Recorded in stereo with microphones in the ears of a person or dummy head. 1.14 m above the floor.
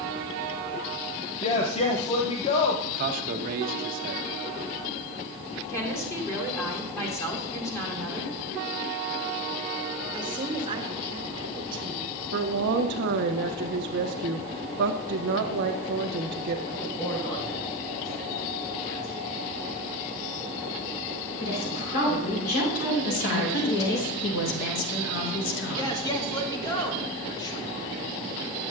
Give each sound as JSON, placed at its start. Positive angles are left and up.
{"t": 1.4, "sound": "a man speaking", "side_deg": 35, "distance_m": 0.5}
{"t": 2.8, "sound": "a man speaking", "side_deg": -45, "distance_m": 0.5}
{"t": 5.7, "sound": "a woman speaking", "side_deg": 15, "distance_m": 2.0}
{"t": 10.1, "sound": "a woman speaking", "side_deg": -25, "distance_m": 1.0}
{"t": 12.3, "sound": "a woman speaking", "side_deg": -65, "distance_m": 0.7}
{"t": 16.7, "sound": "a man speaking", "side_deg": 20, "distance_m": 4.0}
{"t": 21.4, "sound": "a woman speaking", "side_deg": 60, "distance_m": 3.5}
{"t": 23.1, "sound": "a woman speaking", "side_deg": 70, "distance_m": 1.3}
{"t": 25.8, "sound": "a man speaking", "side_deg": 25, "distance_m": 1.4}